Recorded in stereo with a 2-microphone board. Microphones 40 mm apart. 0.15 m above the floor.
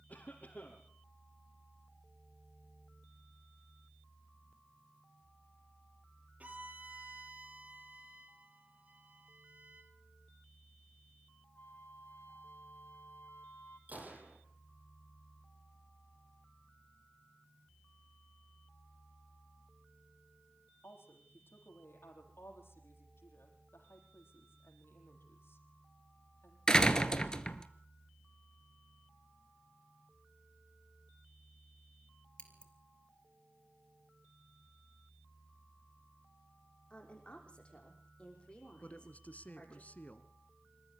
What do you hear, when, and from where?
0.1 s a cough: 40° left (ahead or behind), 3.5 m
6.4 s a violin: 40° right (ahead or behind), 3 m
11.6 s a flute: 60° left (ahead or behind), 4.5 m
13.9 s a gunshot: 45° right (ahead or behind), 4 m
20.8 s a woman speaking: 75° left (ahead or behind), 6.5 m
26.7 s a door slam: 20° left (ahead or behind), 1.5 m
32.4 s scissors: 30° left (ahead or behind), 3.5 m
36.9 s a woman speaking: 25° left (ahead or behind), 7 m
38.8 s a woman speaking: 40° left (ahead or behind), 1.5 m